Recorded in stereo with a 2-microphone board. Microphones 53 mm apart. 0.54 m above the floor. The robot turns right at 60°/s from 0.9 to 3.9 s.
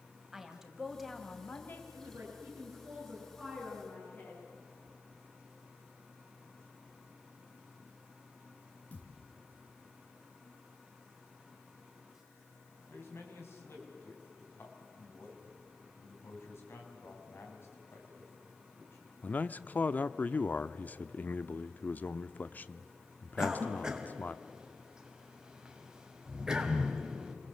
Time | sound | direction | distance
0.3 | a woman speaking | 5° right | 2.5 m
1.9 | a woman speaking | 70° right | 8.5 m
8.9 | a thud | 30° left (ahead or behind) | 4.5 m
12.9 | a man speaking | 55° left (ahead or behind) | 5 m
19.2 | a man speaking | 30° left (ahead or behind) | 0.7 m
23.4 | a cough | 10° right (ahead or behind) | 3 m